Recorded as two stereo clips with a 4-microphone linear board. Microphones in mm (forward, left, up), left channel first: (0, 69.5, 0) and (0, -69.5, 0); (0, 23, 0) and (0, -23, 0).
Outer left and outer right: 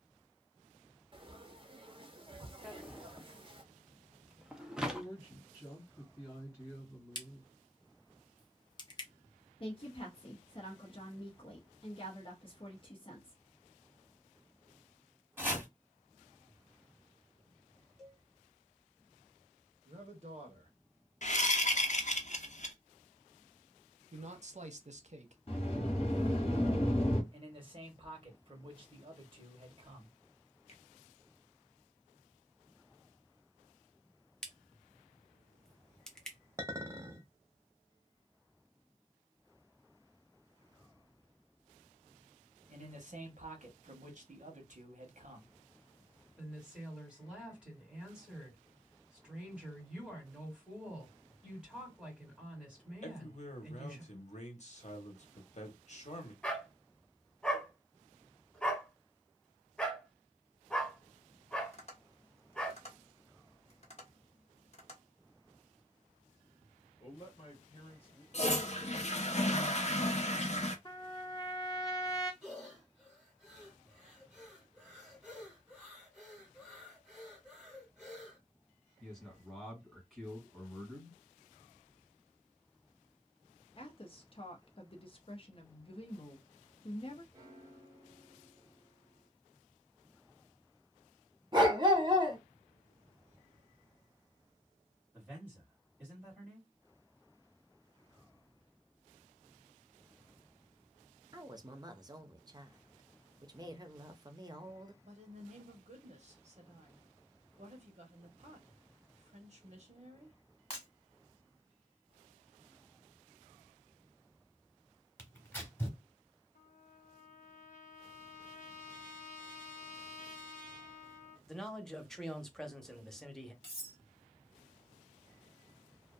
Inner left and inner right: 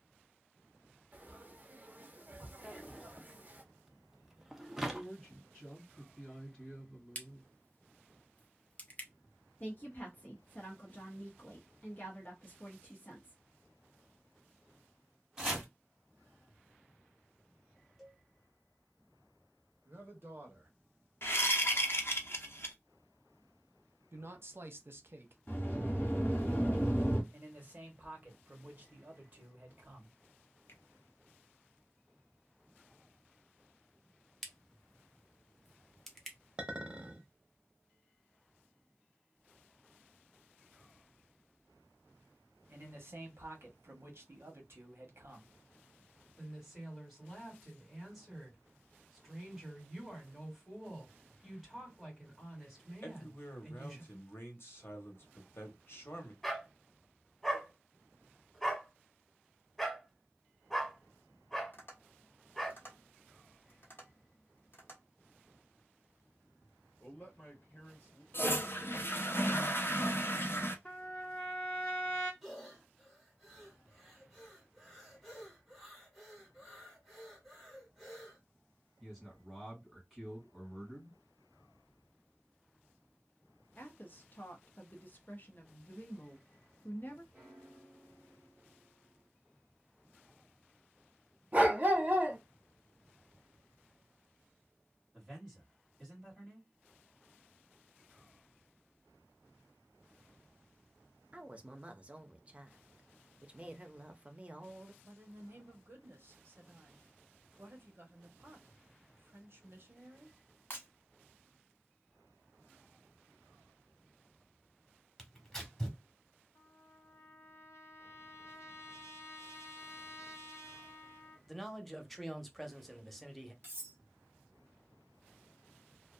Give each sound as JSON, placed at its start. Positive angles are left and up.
{"t": 1.1, "sound": "frying", "side_deg": -40, "distance_m": 0.5}
{"t": 2.6, "sound": "a drawer", "side_deg": -5, "distance_m": 0.5}
{"t": 4.9, "sound": "a woman speaking", "side_deg": 20, "distance_m": 1.5}
{"t": 7.2, "sound": "a crack", "side_deg": 35, "distance_m": 0.6}
{"t": 9.6, "sound": "a woman speaking", "side_deg": 40, "distance_m": 0.8}
{"t": 15.4, "sound": "chopping", "side_deg": -15, "distance_m": 1.8}
{"t": 18.0, "sound": "a cowbell", "side_deg": 0, "distance_m": 0.8}
{"t": 19.9, "sound": "a man speaking", "side_deg": -50, "distance_m": 1.0}
{"t": 21.2, "sound": "a whoosh", "side_deg": 60, "distance_m": 0.6}
{"t": 24.1, "sound": "a man speaking", "side_deg": -55, "distance_m": 0.6}
{"t": 25.5, "sound": "a sliding door", "side_deg": 45, "distance_m": 1.3}
{"t": 27.3, "sound": "a man speaking", "side_deg": -40, "distance_m": 1.2}
{"t": 30.7, "sound": "a finger snap", "side_deg": 50, "distance_m": 0.6}
{"t": 34.4, "sound": "a crack", "side_deg": 5, "distance_m": 0.6}
{"t": 36.6, "sound": "a clink", "side_deg": -20, "distance_m": 0.5}
{"t": 42.7, "sound": "a man speaking", "side_deg": -60, "distance_m": 1.1}
{"t": 46.4, "sound": "a woman speaking", "side_deg": -5, "distance_m": 1.8}
{"t": 53.0, "sound": "a man speaking", "side_deg": 55, "distance_m": 1.0}
{"t": 56.4, "sound": "a dog barking", "side_deg": 10, "distance_m": 1.1}
{"t": 61.7, "sound": "tapping", "side_deg": 55, "distance_m": 1.2}
{"t": 67.0, "sound": "a man speaking", "side_deg": 40, "distance_m": 0.7}
{"t": 68.3, "sound": "a toilet flushing", "side_deg": 55, "distance_m": 0.5}
{"t": 70.8, "sound": "a trumpet", "side_deg": 25, "distance_m": 0.8}
{"t": 72.4, "sound": "breathing", "side_deg": -5, "distance_m": 1.7}
{"t": 79.0, "sound": "a man speaking", "side_deg": 0, "distance_m": 2.0}
{"t": 83.8, "sound": "a woman speaking", "side_deg": 40, "distance_m": 0.7}
{"t": 87.3, "sound": "a piano", "side_deg": -30, "distance_m": 1.5}
{"t": 91.5, "sound": "a dog barking", "side_deg": -30, "distance_m": 0.7}
{"t": 95.1, "sound": "a man speaking", "side_deg": -10, "distance_m": 1.6}
{"t": 101.3, "sound": "a woman speaking", "side_deg": -30, "distance_m": 0.5}
{"t": 105.0, "sound": "a woman speaking", "side_deg": -55, "distance_m": 1.0}
{"t": 110.7, "sound": "breaking glass", "side_deg": 45, "distance_m": 1.3}
{"t": 115.2, "sound": "tearing paper", "side_deg": 15, "distance_m": 1.0}
{"t": 116.5, "sound": "a trumpet", "side_deg": 75, "distance_m": 0.6}
{"t": 121.5, "sound": "a man speaking", "side_deg": 5, "distance_m": 0.7}
{"t": 123.6, "sound": "cutlery clinking", "side_deg": -50, "distance_m": 1.1}